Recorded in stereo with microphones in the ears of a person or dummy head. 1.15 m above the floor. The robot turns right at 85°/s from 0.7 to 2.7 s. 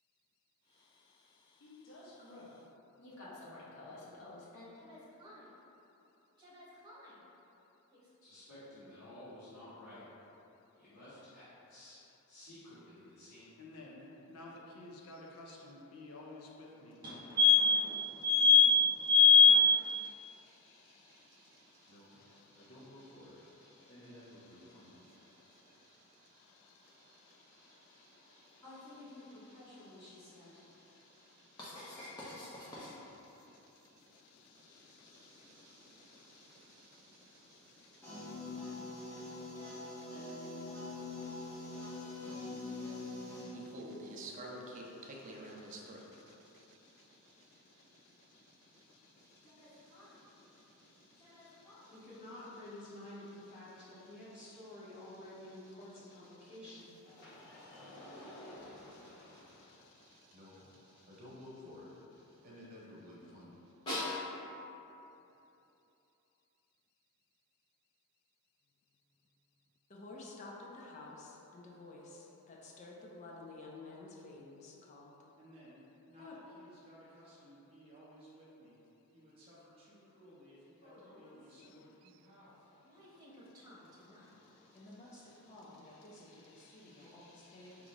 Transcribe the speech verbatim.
It does grow. You've got somewhere to go, I suppose. And Jabez climb. Jabez climb. He ex- Suspected that all was not right, he left X secretly at the scene. And then, now the kids got accustomed to me always with me. I think it would be pressure when she said. He folded his scarlet cape tightly around his throat. He could not rid his mind of the fact that he had a story already in the courts of publication. No, I don't look for it, and it never will find me. The horse stopped at the house, and a voice that stirred the blood in the young man's veins called. And then, now that he has got accustomed to be always with me, he would suffer too cruelly if he had to leave me soon. How? Why think of Tom tonight? In the months that followed, I visited the studio almost daily.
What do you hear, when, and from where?
1.6 s a woman speaking: 85° left, 0.7 m; by 2.7 s 175° left, 0.7 m
3.0 s a woman speaking: 80° left, 1.4 m
4.8 s a woman speaking: 20° right (ahead or behind), 1.0 m
8.2 s a man speaking: 75° left (ahead or behind), 1.7 m
13.6 s a man speaking: 75° left (ahead or behind), 0.8 m
17.0 s a fire alarm: 30° right (ahead or behind), 1.4 m
21.9 s a man speaking: 70° left (ahead or behind), 1.0 m
28.6 s a woman speaking: 25° left (ahead or behind), 1.9 m
31.6 s writing: 20° left (ahead or behind), 0.8 m
38.0 s a piano: 15° left (ahead or behind), 1.1 m
43.5 s a man speaking: 45° right (ahead or behind), 0.6 m
49.4 s a woman speaking: 20° left (ahead or behind), 1.0 m
51.9 s a woman speaking: 45° left (ahead or behind), 1.9 m
57.0 s a sliding door: 60° left (ahead or behind), 1.3 m
60.3 s a man speaking: 50° right (ahead or behind), 1.2 m
63.9 s a snare drum: 30° left (ahead or behind), 1.7 m
69.9 s a woman speaking: 20° left (ahead or behind), 0.6 m
75.4 s a man speaking: 25° right (ahead or behind), 0.7 m
80.8 s a man speaking: 70° left (ahead or behind), 1.9 m
82.8 s a woman speaking: 25° right (ahead or behind), 1.0 m
84.8 s a woman speaking: 35° left (ahead or behind), 0.6 m